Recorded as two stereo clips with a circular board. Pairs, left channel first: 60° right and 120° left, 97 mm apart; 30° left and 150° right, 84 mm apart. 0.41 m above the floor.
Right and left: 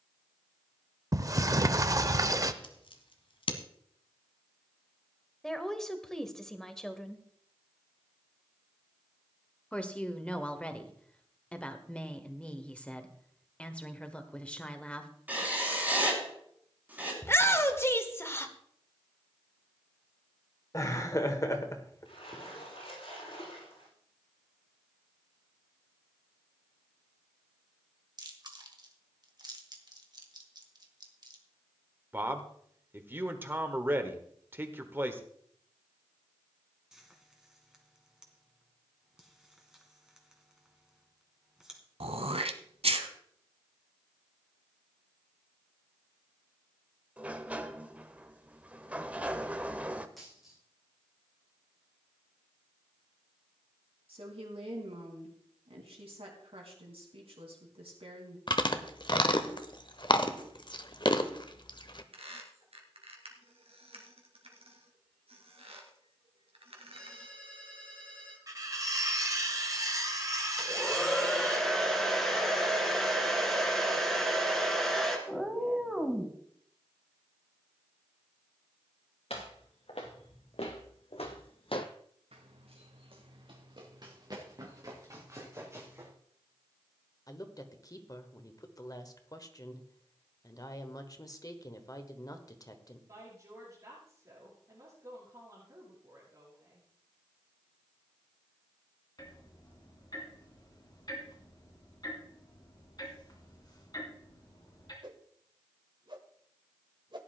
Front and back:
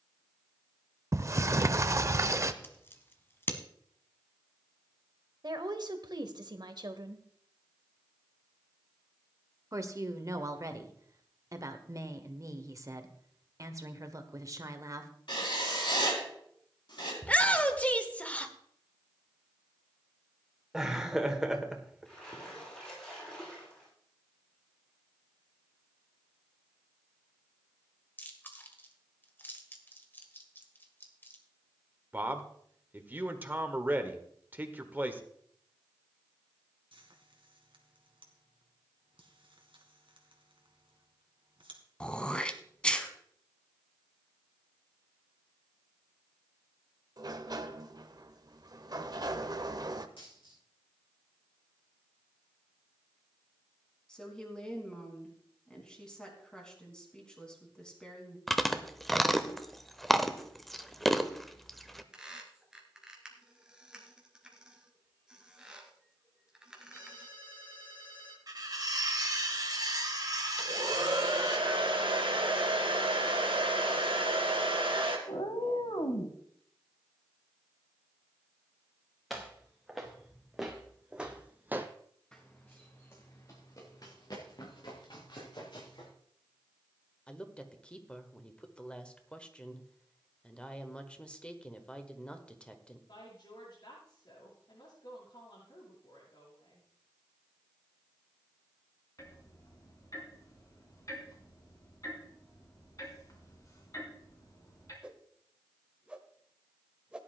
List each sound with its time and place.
1.1 s a sliding door: 165° left, 0.6 m
2.6 s scissors: 30° right, 1.3 m
5.4 s a woman speaking: 145° right, 1.3 m
9.7 s a woman speaking: 130° right, 1.2 m
15.3 s writing: 45° left, 4 m
17.2 s a shout: 25° right, 1.2 m
20.7 s laughter: 70° right, 1.4 m
22.1 s a splash: 45° right, 9 m
28.2 s chewing: 90° left, 1.7 m
32.1 s a man speaking: 165° left, 1.2 m
36.9 s frying: 155° right, 2.0 m
42.0 s throat clearing: 110° left, 0.9 m
47.2 s a sliding door: 165° right, 0.8 m
50.2 s a dropped coin: 30° left, 5 m
54.1 s a woman speaking: 110° left, 3.5 m
58.5 s chewing: 55° right, 0.8 m
62.1 s a squeak: 130° left, 2 m
66.9 s a ringtone: 85° left, 6 m
68.5 s cutlery clinking: 170° left, 1.6 m
70.6 s a hair dryer: 150° right, 1.9 m
75.3 s a cat meowing: 25° left, 1.2 m
79.3 s footsteps: 55° right, 3 m; by 81.9 s 85° right, 1.0 m
82.3 s running footsteps: 110° left, 2.5 m; by 86.1 s 55° left, 5 m
87.3 s a woman speaking: 40° right, 1.2 m
93.1 s a woman speaking: 65° left, 6.5 m
99.2 s ticking: 15° right, 3 m
105.0 s a whoosh: 140° left, 1.3 m